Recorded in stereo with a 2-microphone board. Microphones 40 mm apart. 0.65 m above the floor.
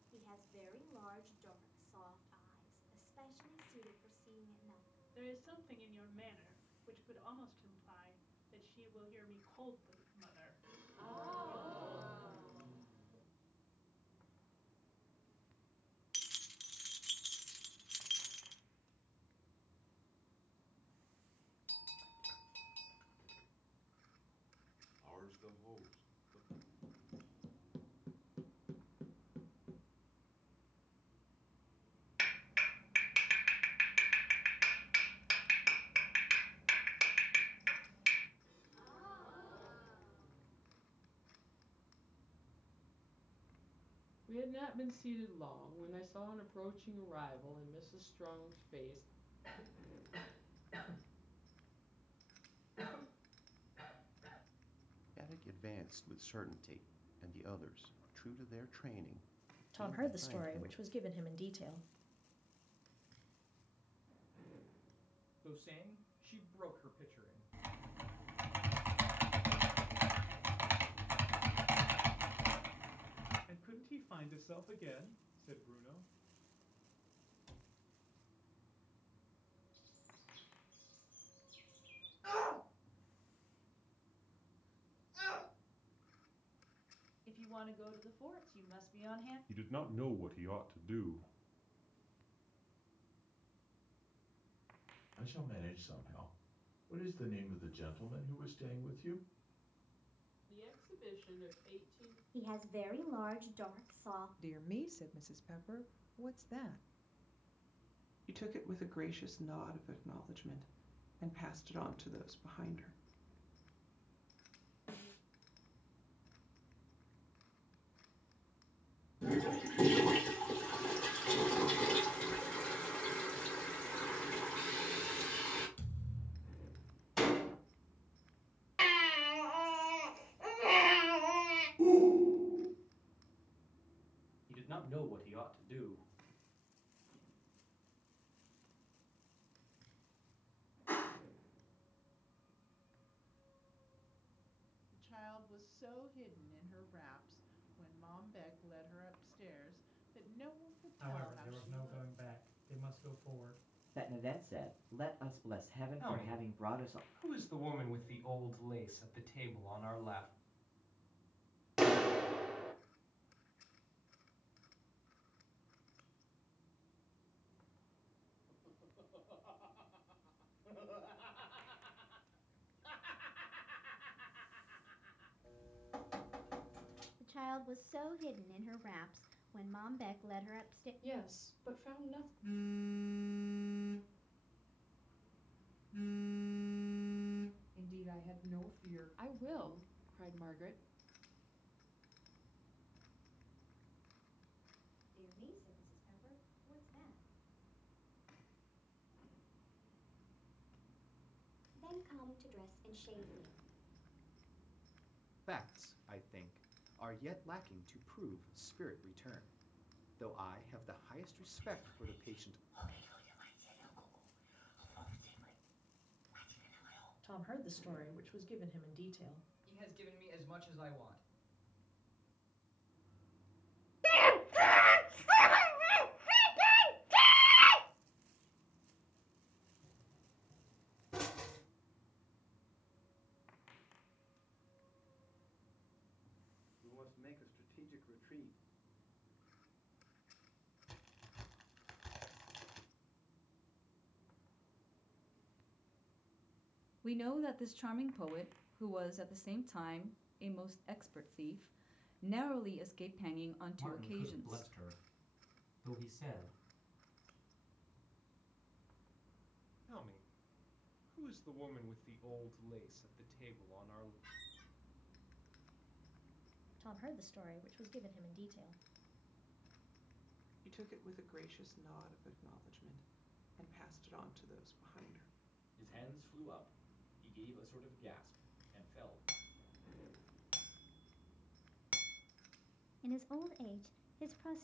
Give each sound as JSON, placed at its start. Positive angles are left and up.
{"t": 0.1, "sound": "a woman speaking", "side_deg": -5, "distance_m": 2.0}
{"t": 5.2, "sound": "a woman speaking", "side_deg": -10, "distance_m": 1.9}
{"t": 10.6, "sound": "a gasp", "side_deg": -40, "distance_m": 0.9}
{"t": 16.1, "sound": "keys jangling", "side_deg": 0, "distance_m": 0.5}
{"t": 21.7, "sound": "a bell", "side_deg": 50, "distance_m": 1.8}
{"t": 25.0, "sound": "a man speaking", "side_deg": -10, "distance_m": 1.7}
{"t": 26.5, "sound": "footsteps", "side_deg": 5, "distance_m": 0.7}
{"t": 32.2, "sound": "a clap", "side_deg": -5, "distance_m": 1.8}
{"t": 38.4, "sound": "a gasp", "side_deg": 35, "distance_m": 2.5}
{"t": 44.3, "sound": "a woman speaking", "side_deg": -15, "distance_m": 0.8}
{"t": 49.4, "sound": "a cough", "side_deg": 15, "distance_m": 2.5}
{"t": 55.2, "sound": "a man speaking", "side_deg": 25, "distance_m": 0.5}
{"t": 59.7, "sound": "a woman speaking", "side_deg": 0, "distance_m": 0.8}
{"t": 65.4, "sound": "a man speaking", "side_deg": -35, "distance_m": 1.0}
{"t": 67.5, "sound": "typing on a keyboard", "side_deg": -70, "distance_m": 1.0}
{"t": 73.5, "sound": "a man speaking", "side_deg": 30, "distance_m": 0.9}
{"t": 77.5, "sound": "a cupboard door", "side_deg": -10, "distance_m": 1.6}
{"t": 79.7, "sound": "a bird", "side_deg": 40, "distance_m": 3.5}
{"t": 82.2, "sound": "a shout", "side_deg": 20, "distance_m": 2.0}
{"t": 87.3, "sound": "a woman speaking", "side_deg": 25, "distance_m": 1.1}
{"t": 89.5, "sound": "a man speaking", "side_deg": -30, "distance_m": 0.7}
{"t": 95.2, "sound": "a man speaking", "side_deg": 35, "distance_m": 1.9}
{"t": 100.5, "sound": "a woman speaking", "side_deg": -5, "distance_m": 3.0}
{"t": 102.3, "sound": "a woman speaking", "side_deg": -50, "distance_m": 1.2}
{"t": 104.4, "sound": "a woman speaking", "side_deg": 10, "distance_m": 0.5}
{"t": 108.3, "sound": "a woman speaking", "side_deg": 0, "distance_m": 0.8}
{"t": 114.9, "sound": "a snare drum", "side_deg": 65, "distance_m": 0.9}
{"t": 119.2, "sound": "a toilet flushing", "side_deg": 25, "distance_m": 2.5}
{"t": 125.8, "sound": "a thud", "side_deg": 50, "distance_m": 3.5}
{"t": 127.2, "sound": "a door slam", "side_deg": 10, "distance_m": 3.0}
{"t": 128.8, "sound": "a baby crying", "side_deg": 5, "distance_m": 1.9}
{"t": 131.8, "sound": "a shout", "side_deg": -55, "distance_m": 1.2}
{"t": 134.5, "sound": "a man speaking", "side_deg": 35, "distance_m": 2.5}
{"t": 140.9, "sound": "a whoosh", "side_deg": 55, "distance_m": 0.8}
{"t": 144.9, "sound": "a woman speaking", "side_deg": 5, "distance_m": 1.0}
{"t": 151.0, "sound": "a man speaking", "side_deg": -25, "distance_m": 2.5}
{"t": 153.9, "sound": "a man speaking", "side_deg": -45, "distance_m": 0.8}
{"t": 156.0, "sound": "a man speaking", "side_deg": 35, "distance_m": 3.5}
{"t": 161.8, "sound": "a clap", "side_deg": -10, "distance_m": 1.2}
{"t": 168.5, "sound": "laughter", "side_deg": 40, "distance_m": 3.0}
{"t": 175.4, "sound": "dripping", "side_deg": 15, "distance_m": 3.0}
{"t": 177.2, "sound": "a woman speaking", "side_deg": -35, "distance_m": 0.6}
{"t": 181.0, "sound": "a woman speaking", "side_deg": 0, "distance_m": 2.0}
{"t": 182.4, "sound": "a phone buzzing", "side_deg": 50, "distance_m": 3.5}
{"t": 187.8, "sound": "a woman speaking", "side_deg": -30, "distance_m": 1.7}
{"t": 189.2, "sound": "a woman speaking", "side_deg": -30, "distance_m": 0.8}
{"t": 195.1, "sound": "a woman speaking", "side_deg": 40, "distance_m": 3.0}
{"t": 201.8, "sound": "a woman speaking", "side_deg": 5, "distance_m": 1.7}
{"t": 205.5, "sound": "a man speaking", "side_deg": 0, "distance_m": 0.7}
{"t": 211.6, "sound": "whispering", "side_deg": 50, "distance_m": 2.0}
{"t": 217.2, "sound": "a woman speaking", "side_deg": 25, "distance_m": 1.4}
{"t": 219.7, "sound": "a man speaking", "side_deg": -20, "distance_m": 2.5}
{"t": 224.0, "sound": "a scream", "side_deg": 30, "distance_m": 0.6}
{"t": 229.8, "sound": "a pop", "side_deg": 15, "distance_m": 1.8}
{"t": 236.8, "sound": "a man speaking", "side_deg": 60, "distance_m": 1.2}
{"t": 240.9, "sound": "a crack", "side_deg": 0, "distance_m": 0.8}
{"t": 247.0, "sound": "a woman speaking", "side_deg": -15, "distance_m": 0.6}
{"t": 253.8, "sound": "a man speaking", "side_deg": 5, "distance_m": 4.0}
{"t": 259.9, "sound": "a man speaking", "side_deg": 10, "distance_m": 1.0}
{"t": 264.2, "sound": "a squeak", "side_deg": 20, "distance_m": 2.5}
{"t": 266.8, "sound": "a woman speaking", "side_deg": -20, "distance_m": 0.7}
{"t": 270.6, "sound": "a woman speaking", "side_deg": 0, "distance_m": 1.3}
{"t": 275.8, "sound": "a man speaking", "side_deg": 10, "distance_m": 2.5}
{"t": 279.3, "sound": "hammering", "side_deg": -40, "distance_m": 0.7}
{"t": 283.0, "sound": "a woman speaking", "side_deg": 25, "distance_m": 0.5}